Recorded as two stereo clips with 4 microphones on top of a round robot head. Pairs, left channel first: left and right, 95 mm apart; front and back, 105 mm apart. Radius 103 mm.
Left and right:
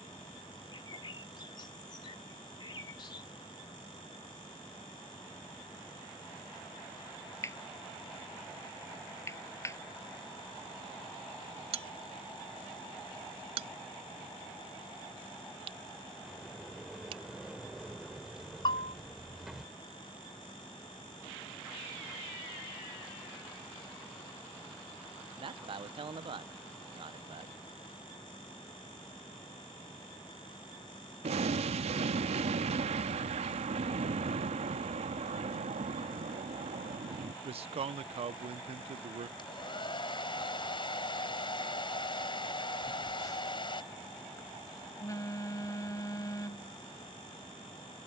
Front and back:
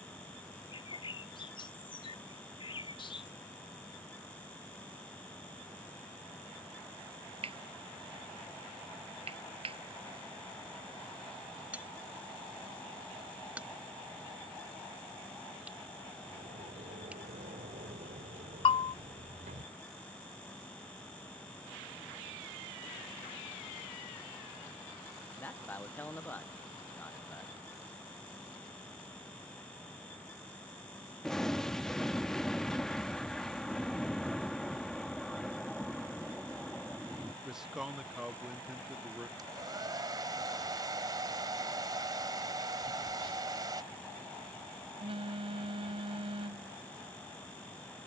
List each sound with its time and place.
0.7 s a bird: 40° left
7.4 s cutlery clinking: 150° left
11.7 s a bell: 100° right
16.2 s a sliding door: 175° right
18.6 s a bell: 35° left
25.4 s a man speaking: 75° right
31.2 s an explosion: 85° right
37.4 s a man speaking: 95° right
39.4 s a hair dryer: 125° left
42.8 s a phone buzzing: 145° left